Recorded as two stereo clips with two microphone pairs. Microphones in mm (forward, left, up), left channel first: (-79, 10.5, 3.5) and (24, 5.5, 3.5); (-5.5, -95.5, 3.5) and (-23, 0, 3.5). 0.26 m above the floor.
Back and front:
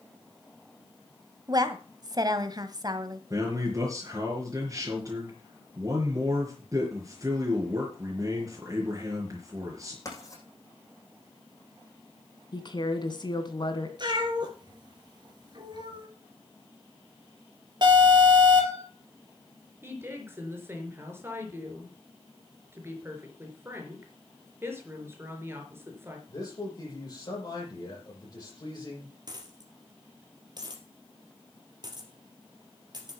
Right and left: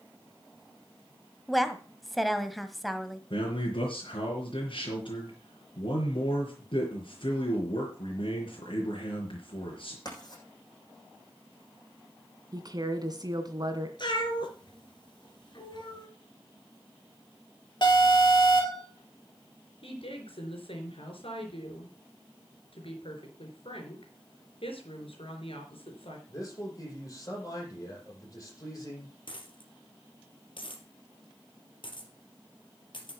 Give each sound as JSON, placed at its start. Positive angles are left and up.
{"t": 1.5, "sound": "a woman speaking", "azimuth_deg": 5, "distance_m": 1.3}
{"t": 3.3, "sound": "a man speaking", "azimuth_deg": -55, "distance_m": 3.5}
{"t": 10.1, "sound": "writing", "azimuth_deg": -125, "distance_m": 7.5}
{"t": 12.5, "sound": "a woman speaking", "azimuth_deg": 145, "distance_m": 2.0}
{"t": 14.0, "sound": "a cat meowing", "azimuth_deg": -45, "distance_m": 2.5}
{"t": 17.8, "sound": "an alarm", "azimuth_deg": -40, "distance_m": 4.0}
{"t": 19.8, "sound": "a woman speaking", "azimuth_deg": -70, "distance_m": 4.0}
{"t": 26.3, "sound": "a man speaking", "azimuth_deg": -135, "distance_m": 7.5}
{"t": 29.3, "sound": "a dropped coin", "azimuth_deg": -50, "distance_m": 3.0}